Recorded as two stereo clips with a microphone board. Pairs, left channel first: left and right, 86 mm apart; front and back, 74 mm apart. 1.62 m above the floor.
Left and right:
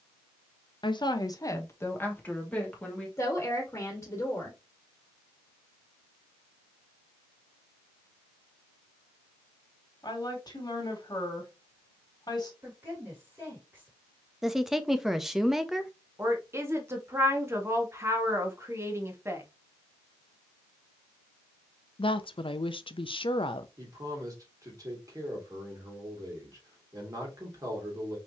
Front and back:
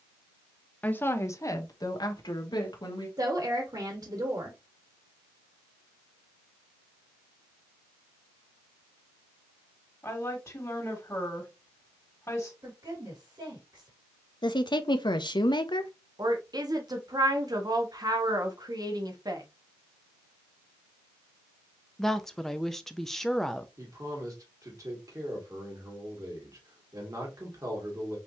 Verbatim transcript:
I saw his head, though after a bit when we... So Eric ran to the door. I like to learn of her. I... For goodness sakes. Does he take me for a shoemaker? Or is it deprived of all power of creating effect? That's what I wish to be sure of. He promised to take care of her in her old age, and not compel her to live.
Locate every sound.
0.8 s a woman speaking: 70° left, 0.8 m; by 3.1 s 10° left, 1.7 m
3.2 s a woman speaking: 160° left, 1.6 m
10.0 s a woman speaking: 50° left, 2 m
12.6 s a woman speaking: 155° right, 2.5 m
14.4 s a woman speaking: 5° right, 0.7 m
16.2 s a woman speaking: 150° right, 1.3 m
22.0 s a woman speaking: 85° left, 0.6 m
23.8 s a man speaking: 140° right, 2.5 m